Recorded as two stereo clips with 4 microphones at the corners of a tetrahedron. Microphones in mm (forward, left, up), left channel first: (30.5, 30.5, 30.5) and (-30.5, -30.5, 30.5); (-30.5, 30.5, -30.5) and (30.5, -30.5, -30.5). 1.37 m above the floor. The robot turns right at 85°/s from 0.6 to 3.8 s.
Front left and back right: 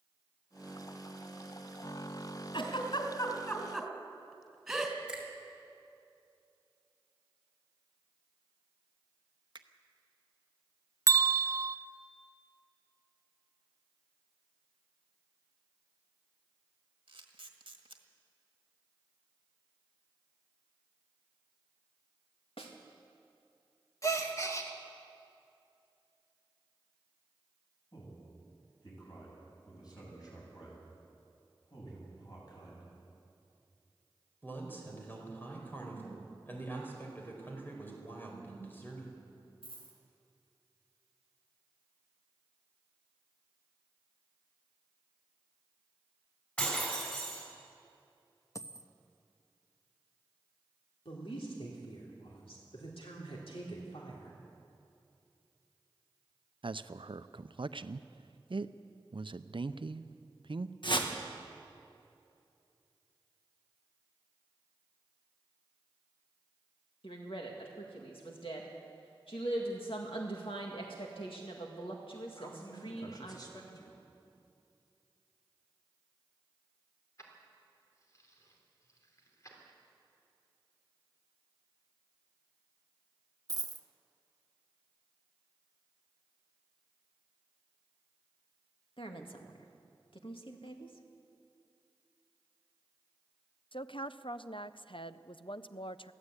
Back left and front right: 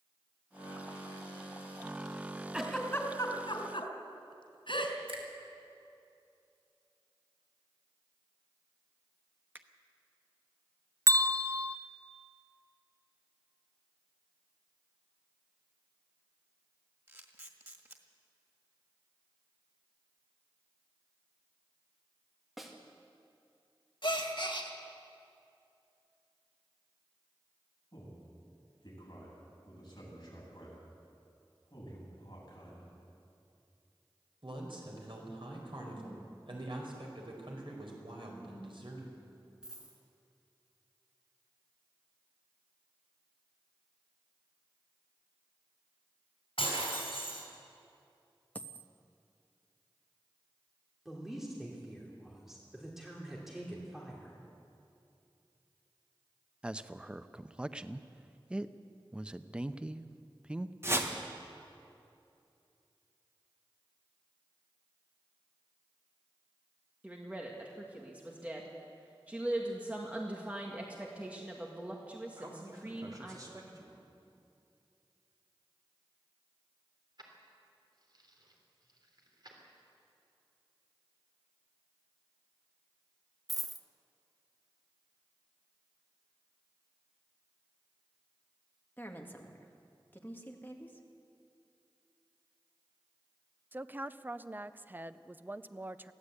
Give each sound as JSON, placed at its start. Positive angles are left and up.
{"t": 2.5, "sound": "a giggle", "azimuth_deg": 30, "distance_m": 2.5}
{"t": 5.1, "sound": "a finger snap", "azimuth_deg": -55, "distance_m": 3.5}
{"t": 9.6, "sound": "a finger snap", "azimuth_deg": -110, "distance_m": 1.0}
{"t": 11.1, "sound": "a bell", "azimuth_deg": -95, "distance_m": 0.8}
{"t": 17.1, "sound": "a camera shutter", "azimuth_deg": -110, "distance_m": 1.7}
{"t": 22.6, "sound": "a snare drum", "azimuth_deg": 45, "distance_m": 2.5}
{"t": 24.0, "sound": "a gasp", "azimuth_deg": 100, "distance_m": 1.8}
{"t": 27.9, "sound": "a man speaking", "azimuth_deg": 90, "distance_m": 8.5}
{"t": 34.4, "sound": "a man speaking", "azimuth_deg": -20, "distance_m": 5.0}
{"t": 39.6, "sound": "a dropped coin", "azimuth_deg": 35, "distance_m": 5.0}
{"t": 46.6, "sound": "breaking glass", "azimuth_deg": 120, "distance_m": 5.0}
{"t": 48.5, "sound": "a dropped coin", "azimuth_deg": 70, "distance_m": 0.8}
{"t": 51.0, "sound": "a woman speaking", "azimuth_deg": 40, "distance_m": 3.0}
{"t": 56.6, "sound": "a man speaking", "azimuth_deg": -125, "distance_m": 0.7}
{"t": 60.8, "sound": "a whoosh", "azimuth_deg": 15, "distance_m": 1.7}
{"t": 67.0, "sound": "a woman speaking", "azimuth_deg": 30, "distance_m": 1.9}
{"t": 72.4, "sound": "a man speaking", "azimuth_deg": 5, "distance_m": 4.0}
{"t": 77.2, "sound": "keys jangling", "azimuth_deg": -5, "distance_m": 3.0}
{"t": 83.5, "sound": "a dropped coin", "azimuth_deg": -135, "distance_m": 0.9}
{"t": 89.0, "sound": "a woman speaking", "azimuth_deg": 65, "distance_m": 2.0}
{"t": 93.7, "sound": "a woman speaking", "azimuth_deg": 25, "distance_m": 0.6}